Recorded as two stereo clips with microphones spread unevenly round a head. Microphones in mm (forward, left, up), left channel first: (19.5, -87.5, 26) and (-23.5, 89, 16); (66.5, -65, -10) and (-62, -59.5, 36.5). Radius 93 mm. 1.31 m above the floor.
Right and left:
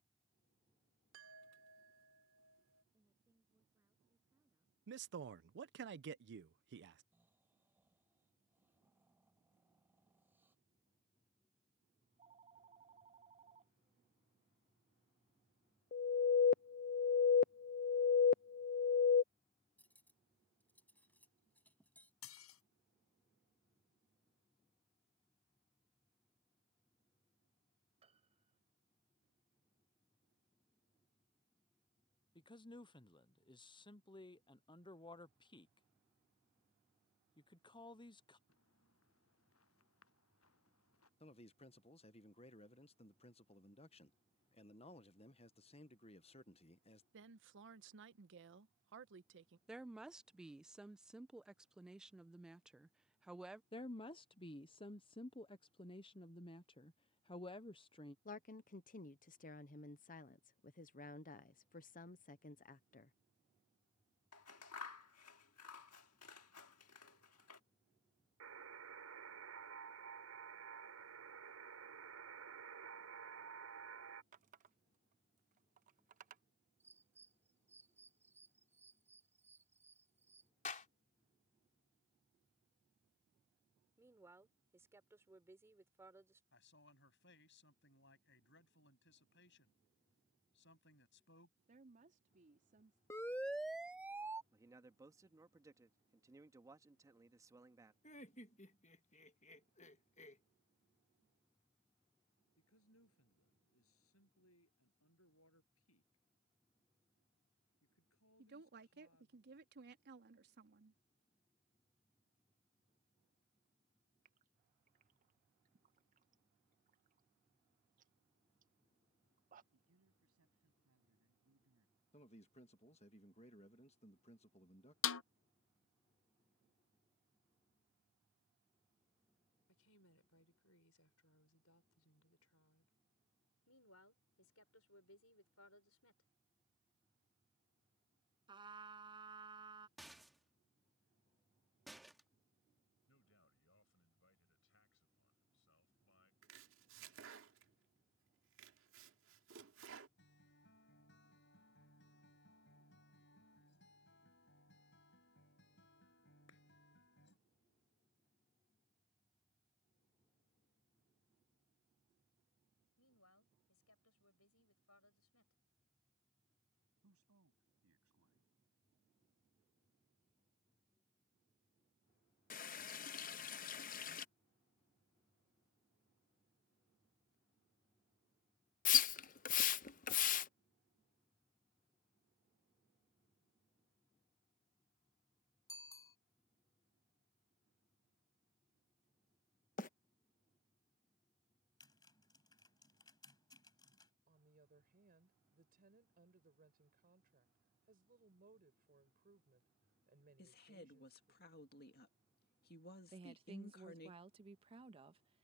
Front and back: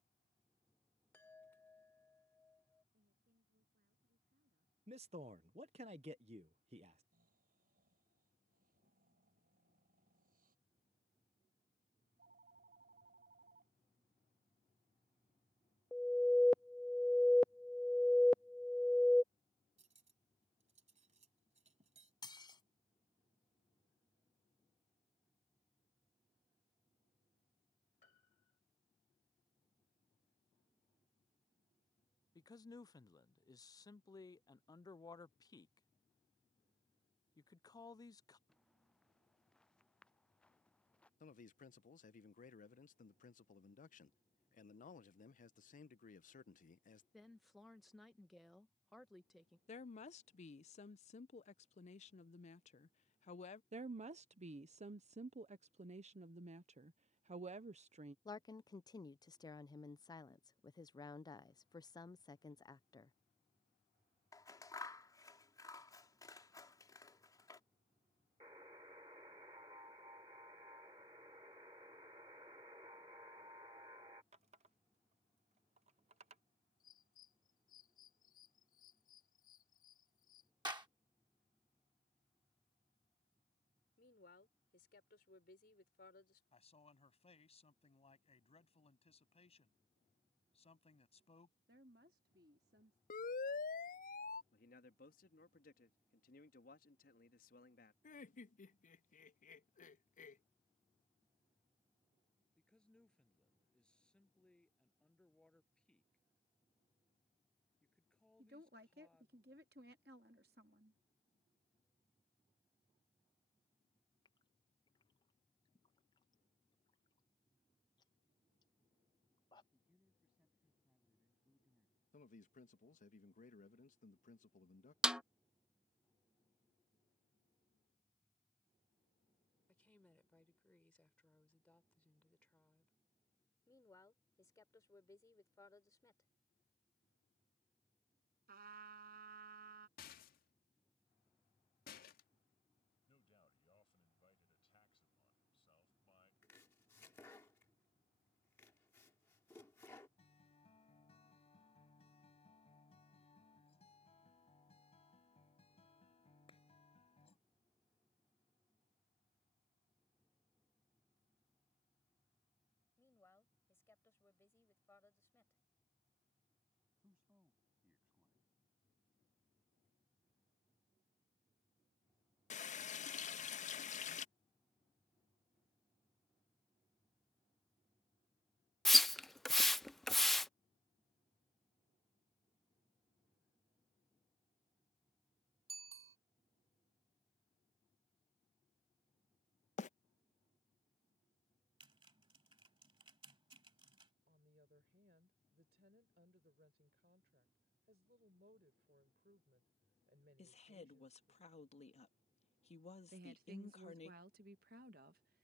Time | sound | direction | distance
1.1 | a chime | 90° left | ?
2.9 | a woman speaking | straight behind | ?
4.9 | a man speaking | 115° left | ?
7.1 | snoring | 175° right | ?
12.0 | a phone ringing | 165° left | ?
15.9 | an alarm | 65° right | ?
19.8 | cutlery clinking | 155° right | ?
22.2 | dishes clattering | 65° right | ?
28.0 | a piano | 45° left | ?
32.4 | a man speaking | 15° right | ?
38.5 | footsteps | 90° right | ?
41.2 | a man speaking | 15° right | ?
47.1 | a woman speaking | 85° left | ?
49.7 | a woman speaking | 20° left | ?
53.7 | a woman speaking | 140° right | ?
58.2 | a woman speaking | 35° right | ?
64.3 | scissors | 70° right | ?
68.4 | a buzzer | 110° left | ?
74.3 | a running tap | 150° left | ?
76.8 | a bird | 25° left | ?
80.7 | a clap | 125° right | ?
84.0 | a woman speaking | 25° left | ?
86.5 | a man speaking | 45° right | ?
91.7 | a woman speaking | 155° left | ?
93.1 | a siren | straight ahead | ?
94.5 | a man speaking | 30° left | ?
98.0 | laughter | 20° right | ?
102.6 | a man speaking | 85° right | ?
108.4 | a woman speaking | 135° left | ?
114.2 | a gasp | 60° left | ?
119.7 | a man speaking | 95° left | ?
122.1 | a man speaking | 20° right | ?
125.0 | a snare drum | 95° right | ?
129.7 | a woman speaking | 85° right | ?
133.7 | a woman speaking | 70° right | ?
138.5 | a trumpet | 170° left | ?
140.0 | a rattle | 10° left | ?
143.1 | a man speaking | 55° right | ?
146.4 | chopping | 85° left | ?
150.2 | a guitar | 45° right | ?
156.5 | a clap | 50° right | ?
163.0 | a woman speaking | 75° right | ?
167.0 | a man speaking | 95° left | ?
172.5 | a running tap | 40° right | ?
178.8 | a splash | 110° right | ?
185.7 | a bicycle bell | 150° right | ?
189.8 | a bird | 25° right | ?
191.8 | typing on a keyboard | 145° right | ?
194.3 | a woman speaking | 150° left | ?
200.4 | a woman speaking | 35° right | ?
203.1 | a woman speaking | 165° left | ?